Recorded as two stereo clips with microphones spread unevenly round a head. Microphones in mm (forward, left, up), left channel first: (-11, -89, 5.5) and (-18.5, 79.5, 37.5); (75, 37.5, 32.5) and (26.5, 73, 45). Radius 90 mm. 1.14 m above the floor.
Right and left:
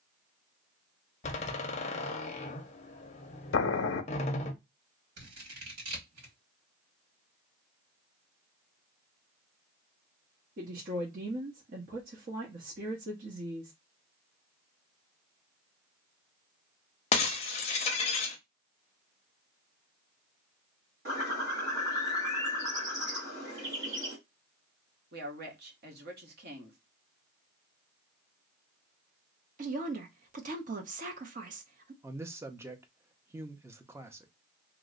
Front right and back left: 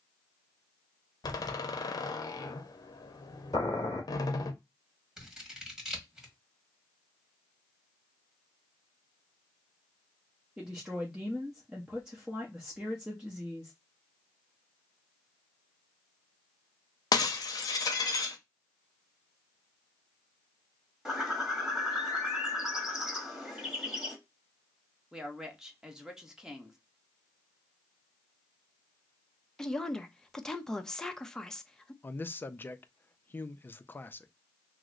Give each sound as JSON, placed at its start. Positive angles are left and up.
{"t": 1.2, "sound": "a door slam", "azimuth_deg": -35, "distance_m": 0.6}
{"t": 3.5, "sound": "boiling", "azimuth_deg": -110, "distance_m": 0.5}
{"t": 5.2, "sound": "scissors", "azimuth_deg": 60, "distance_m": 1.8}
{"t": 10.6, "sound": "a woman speaking", "azimuth_deg": 60, "distance_m": 0.9}
{"t": 17.1, "sound": "breaking glass", "azimuth_deg": -30, "distance_m": 0.7}
{"t": 21.1, "sound": "a bird", "azimuth_deg": 55, "distance_m": 1.7}
{"t": 25.1, "sound": "a woman speaking", "azimuth_deg": 60, "distance_m": 1.2}
{"t": 29.6, "sound": "a woman speaking", "azimuth_deg": 45, "distance_m": 0.8}
{"t": 32.0, "sound": "a man speaking", "azimuth_deg": 10, "distance_m": 0.5}